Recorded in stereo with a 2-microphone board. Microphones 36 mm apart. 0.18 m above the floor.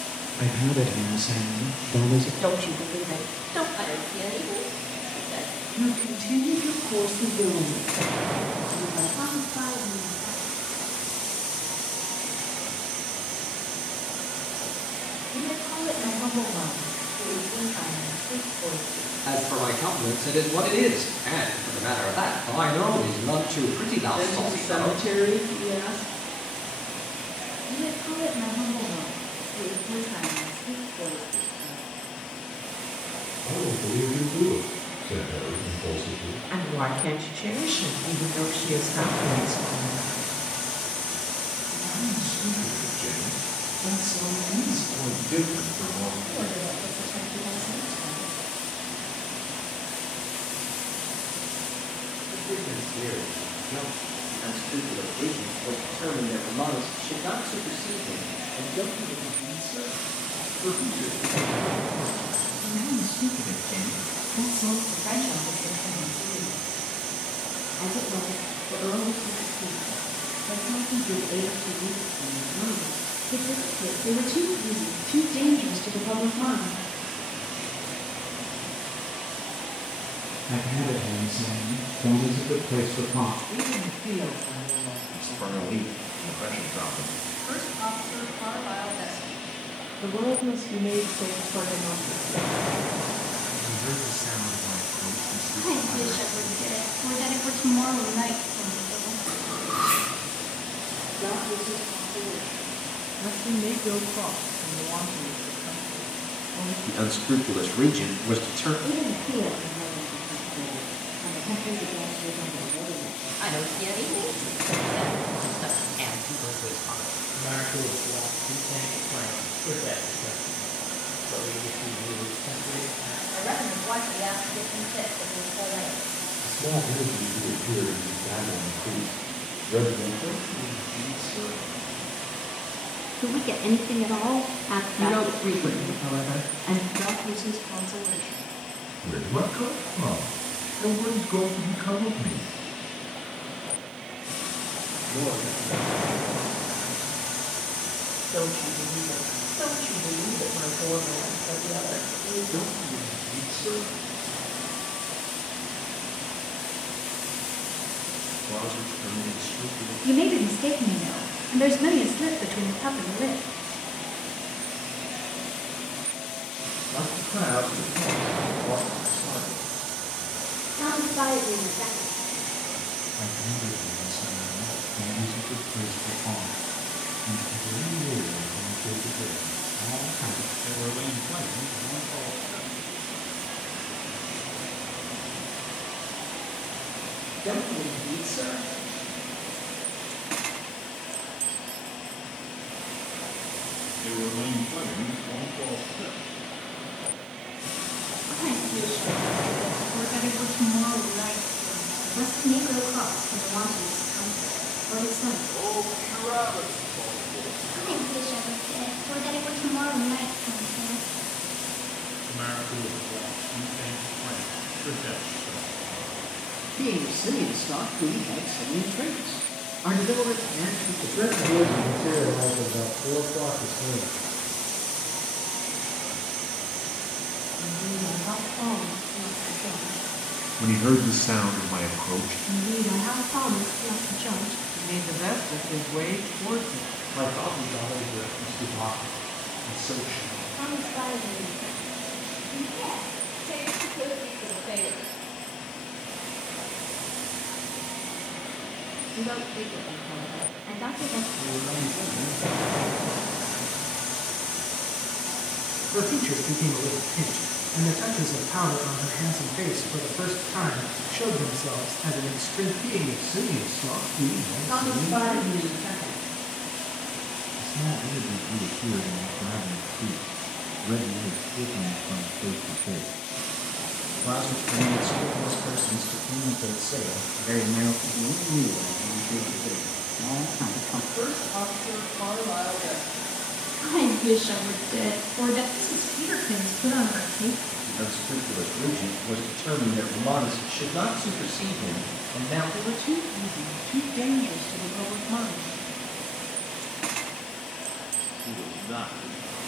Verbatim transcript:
Bài hát để thầy sang đó mới sẽ don't you believe it? Don't let her kill you. You continue your course of villainy. You are on five minutes. You may call it my humble one. It is what I am fit for. As for my compliments, it is what it is. And for the matter of that, I know it is none too pretty now. Cemetery, yes. You may call it my humble one. It is what I am fit for. I don't believe you do it, said Harry impulsively. And why can't you cherish her, even though she is not very small? I'm sorry, Jane. That song is quite different from what I thought. Difference here is jump as people of agents will determine that Romanus should not supersede him and jump to the answer for who did. Now you speak of it, Jane. That's all the French officer can do. As it was, the Earl was superseded. But something did able to use it from the room. Specifically, they were too easy, too dangerous to the public mind. I've had it, Harry saying, Rome is a good place for calm. Even the field, it's for a week, the pressure dropping. First Officer Carlisle Destiny. The world must be made safe for him not to stay. You heard the sound of my approach. I wish I would get it, or that it were tomorrow night for me. That was his population. Nothing may go cross from the wanting of the country. The unscrupulous regent was determined. Even the field. I don't see anything. And people with heart. Marshall was lost to Saint Frank. For that discussion. So we get to really temporary. I reckon his wife would ask to get some tips if it was so late. Small energy to appear in the guideline increase. Residential? Do we get anything at all? At you don't frequently, however. And that was his consolation. Where did what come from? Nobody's going to become of me. Lord. Don't you believe it? Don't you believe it, my poor man, said the other. You don't believe it, sir. You made a mistake, you know, and there's many a slip between the cup and the lip. Not the crowd, but the crowd. Not inspired me in a second. I can live in this area, and it is a good place for fun. And for very years, I'm going to go. All kinds of early and playing, one all Don't you indeed, sir? They were laying claims, one false step. I wish I or that it were tomorrow night. Must the Negro cross from the wanting to come or his son? Oh, you're out of I wish I was dead, or that it were tomorrow night from the camp. America was lost, you think, Frank, for death. Being Simeon stock, we had Simeon traits. Our development and the threat of war materialized at about four o'clock this morning. Indeed, I have promised not to judge. When he heard the sound of my approach, Indeed, I have promised not to judge. He made the best of his way towards me. My father's daughters were Mister Hawkins, and so she. I'm excited to meet you. Yes, take the cookies to the favor. You don't speak with them, however, and Doctor Destiny will learn Her features became a little pinched, and the touches of powder on her handsome face for the first time showed themselves as an extreme being of Simeon softly. Not inspired me in a second. A small energy reappeared in the driving street, red light flickering from face to face. Lazarus permitted scrupulous persons to communicate sale, very narrow people who knew what I was doing to do. All kinds of comfort. First Officer Carlisle Destiny. I wish I were dead, or that Missus Peterkins put on her cape. The unscrupulous regent was determined that Romanus should not supersede him, and now they were too easy, too dangerous to the public mind. He was not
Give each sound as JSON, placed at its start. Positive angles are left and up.
{"t": 0.4, "sound": "a man speaking", "side_deg": 20, "distance_m": 1.4}
{"t": 2.4, "sound": "a woman speaking", "side_deg": 15, "distance_m": 1.1}
{"t": 3.8, "sound": "a woman speaking", "side_deg": 5, "distance_m": 4.5}
{"t": 5.7, "sound": "a woman speaking", "side_deg": 0, "distance_m": 1.9}
{"t": 9.1, "sound": "a woman speaking", "side_deg": 15, "distance_m": 5.0}
{"t": 15.3, "sound": "a woman speaking", "side_deg": 20, "distance_m": 4.0}
{"t": 19.2, "sound": "a man speaking", "side_deg": 20, "distance_m": 1.6}
{"t": 24.1, "sound": "a woman speaking", "side_deg": 20, "distance_m": 2.5}
{"t": 27.7, "sound": "a woman speaking", "side_deg": 15, "distance_m": 2.5}
{"t": 33.5, "sound": "a man speaking", "side_deg": 60, "distance_m": 3.5}
{"t": 36.5, "sound": "a woman speaking", "side_deg": -10, "distance_m": 2.5}
{"t": 41.7, "sound": "a man speaking", "side_deg": 0, "distance_m": 5.0}
{"t": 46.2, "sound": "a woman speaking", "side_deg": -10, "distance_m": 4.5}
{"t": 52.3, "sound": "a man speaking", "side_deg": 5, "distance_m": 3.5}
{"t": 54.3, "sound": "a man speaking", "side_deg": -5, "distance_m": 5.0}
{"t": 58.8, "sound": "a man speaking", "side_deg": 55, "distance_m": 3.0}
{"t": 60.6, "sound": "a man speaking", "side_deg": 10, "distance_m": 2.5}
{"t": 62.6, "sound": "a man speaking", "side_deg": 35, "distance_m": 2.0}
{"t": 64.9, "sound": "a woman speaking", "side_deg": 20, "distance_m": 4.0}
{"t": 67.8, "sound": "a woman speaking", "side_deg": 35, "distance_m": 2.0}
{"t": 74.0, "sound": "a woman speaking", "side_deg": 15, "distance_m": 4.0}
{"t": 80.5, "sound": "a man speaking", "side_deg": -25, "distance_m": 3.5}
{"t": 83.5, "sound": "a woman speaking", "side_deg": 15, "distance_m": 3.5}
{"t": 85.1, "sound": "a man speaking", "side_deg": 40, "distance_m": 1.3}
{"t": 87.5, "sound": "a woman speaking", "side_deg": 0, "distance_m": 1.6}
{"t": 90.0, "sound": "a woman speaking", "side_deg": 15, "distance_m": 4.0}
{"t": 93.6, "sound": "a man speaking", "side_deg": -5, "distance_m": 1.1}
{"t": 95.5, "sound": "a woman speaking", "side_deg": 15, "distance_m": 1.7}
{"t": 99.3, "sound": "cutlery clinking", "side_deg": -25, "distance_m": 5.0}
{"t": 101.2, "sound": "a woman speaking", "side_deg": 5, "distance_m": 4.0}
{"t": 103.2, "sound": "a woman speaking", "side_deg": 55, "distance_m": 1.8}
{"t": 106.9, "sound": "a man speaking", "side_deg": 10, "distance_m": 1.3}
{"t": 108.8, "sound": "a woman speaking", "side_deg": 10, "distance_m": 2.0}
{"t": 113.4, "sound": "a woman speaking", "side_deg": -30, "distance_m": 1.3}
{"t": 117.3, "sound": "a man speaking", "side_deg": -25, "distance_m": 3.5}
{"t": 123.3, "sound": "a woman speaking", "side_deg": 20, "distance_m": 4.5}
{"t": 126.4, "sound": "a man speaking", "side_deg": 45, "distance_m": 3.0}
{"t": 130.2, "sound": "a man speaking", "side_deg": -20, "distance_m": 5.0}
{"t": 133.2, "sound": "a woman speaking", "side_deg": 45, "distance_m": 1.4}
{"t": 135.0, "sound": "a woman speaking", "side_deg": 25, "distance_m": 1.3}
{"t": 136.9, "sound": "a woman speaking", "side_deg": 0, "distance_m": 1.5}
{"t": 139.0, "sound": "a man speaking", "side_deg": 15, "distance_m": 1.8}
{"t": 145.1, "sound": "a man speaking", "side_deg": 20, "distance_m": 3.0}
{"t": 148.3, "sound": "a woman speaking", "side_deg": -10, "distance_m": 4.5}
{"t": 152.5, "sound": "a man speaking", "side_deg": 35, "distance_m": 2.5}
{"t": 158.5, "sound": "a man speaking", "side_deg": -10, "distance_m": 3.0}
{"t": 160.0, "sound": "a woman speaking", "side_deg": 15, "distance_m": 1.1}
{"t": 166.9, "sound": "a man speaking", "side_deg": 65, "distance_m": 2.5}
{"t": 170.8, "sound": "a woman speaking", "side_deg": 30, "distance_m": 3.5}
{"t": 173.2, "sound": "a man speaking", "side_deg": -5, "distance_m": 1.4}
{"t": 177.5, "sound": "a man speaking", "side_deg": -5, "distance_m": 1.6}
{"t": 180.6, "sound": "a man speaking", "side_deg": -25, "distance_m": 1.4}
{"t": 187.4, "sound": "a man speaking", "side_deg": 15, "distance_m": 4.5}
{"t": 194.0, "sound": "a man speaking", "side_deg": 30, "distance_m": 3.0}
{"t": 198.3, "sound": "a woman speaking", "side_deg": 5, "distance_m": 1.7}
{"t": 202.2, "sound": "a woman speaking", "side_deg": -20, "distance_m": 2.0}
{"t": 205.5, "sound": "a man speaking", "side_deg": 0, "distance_m": 4.0}
{"t": 207.8, "sound": "a woman speaking", "side_deg": -20, "distance_m": 1.9}
{"t": 212.3, "sound": "a man speaking", "side_deg": 35, "distance_m": 2.0}
{"t": 216.8, "sound": "a man speaking", "side_deg": 40, "distance_m": 1.8}
{"t": 221.0, "sound": "a man speaking", "side_deg": -15, "distance_m": 2.0}
{"t": 227.6, "sound": "a woman speaking", "side_deg": 15, "distance_m": 5.0}
{"t": 230.6, "sound": "a man speaking", "side_deg": 35, "distance_m": 1.1}
{"t": 232.5, "sound": "a woman speaking", "side_deg": -5, "distance_m": 1.1}
{"t": 234.8, "sound": "a woman speaking", "side_deg": 20, "distance_m": 1.0}
{"t": 237.1, "sound": "a man speaking", "side_deg": 15, "distance_m": 1.6}
{"t": 240.5, "sound": "a woman speaking", "side_deg": -5, "distance_m": 3.5}
{"t": 242.5, "sound": "a woman speaking", "side_deg": 40, "distance_m": 2.5}
{"t": 249.2, "sound": "a woman speaking", "side_deg": 30, "distance_m": 1.6}
{"t": 251.4, "sound": "a man speaking", "side_deg": -35, "distance_m": 2.5}
{"t": 255.9, "sound": "a man speaking", "side_deg": -15, "distance_m": 1.5}
{"t": 262.8, "sound": "a man speaking", "side_deg": -35, "distance_m": 1.3}
{"t": 264.7, "sound": "a woman speaking", "side_deg": 35, "distance_m": 3.5}
{"t": 267.6, "sound": "a man speaking", "side_deg": -25, "distance_m": 1.3}
{"t": 274.2, "sound": "a man speaking", "side_deg": -20, "distance_m": 2.0}
{"t": 278.0, "sound": "a man speaking", "side_deg": 35, "distance_m": 1.2}
{"t": 281.1, "sound": "a woman speaking", "side_deg": -5, "distance_m": 5.0}
{"t": 283.8, "sound": "a woman speaking", "side_deg": 0, "distance_m": 3.0}
{"t": 285.7, "sound": "a woman speaking", "side_deg": 50, "distance_m": 2.0}
{"t": 287.9, "sound": "a man speaking", "side_deg": -10, "distance_m": 4.0}
{"t": 292.7, "sound": "a woman speaking", "side_deg": 40, "distance_m": 1.4}
{"t": 298.4, "sound": "a man speaking", "side_deg": 45, "distance_m": 1.9}